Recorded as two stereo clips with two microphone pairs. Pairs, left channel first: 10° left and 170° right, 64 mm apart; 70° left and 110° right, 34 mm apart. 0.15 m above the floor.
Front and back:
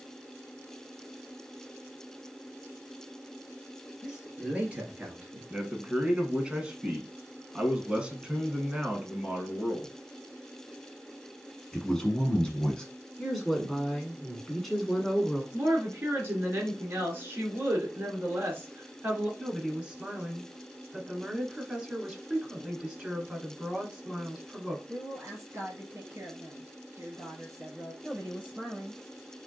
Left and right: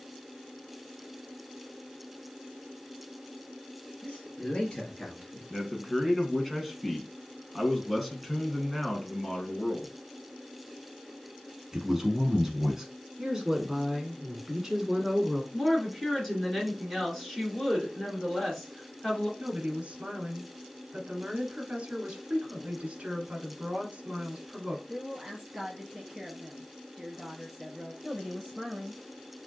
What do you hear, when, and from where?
4.0 s a man speaking: 115° left, 2.5 m; by 5.4 s 145° left, 1.4 m
5.5 s a man speaking: 155° left, 1.1 m
11.7 s a man speaking: 55° right, 1.1 m
13.2 s a woman speaking: 80° right, 1.3 m
15.5 s a woman speaking: 145° left, 2 m
19.4 s a woman speaking: 105° right, 1.4 m
24.9 s a woman speaking: 165° left, 2.5 m
28.0 s a woman speaking: 135° left, 2.5 m